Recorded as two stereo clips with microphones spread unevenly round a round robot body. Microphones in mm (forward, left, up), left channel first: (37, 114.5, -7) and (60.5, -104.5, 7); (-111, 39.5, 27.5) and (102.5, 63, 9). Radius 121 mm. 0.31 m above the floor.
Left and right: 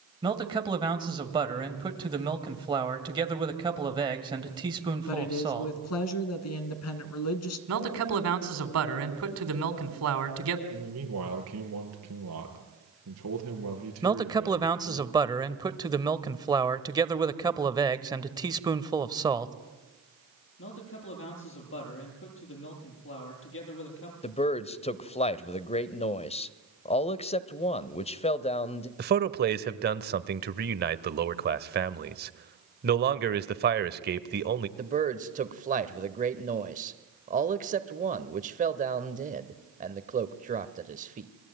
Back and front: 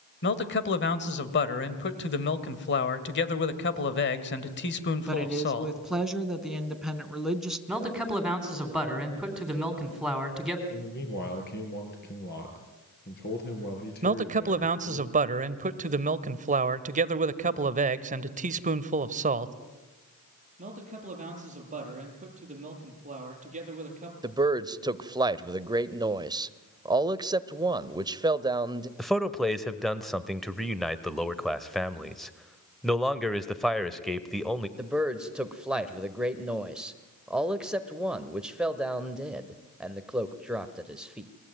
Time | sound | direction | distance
0.2 | a man speaking | 155° right | 2 m
5.1 | a woman speaking | 95° left | 3 m
7.7 | a man speaking | 80° right | 3.5 m
10.7 | a man speaking | 120° right | 5.5 m
14.0 | a man speaking | 15° right | 1.1 m
20.6 | a man speaking | 65° left | 8.5 m
24.2 | a man speaking | 60° left | 1.0 m
29.0 | a man speaking | 80° right | 1.1 m
34.8 | a man speaking | 65° right | 1.3 m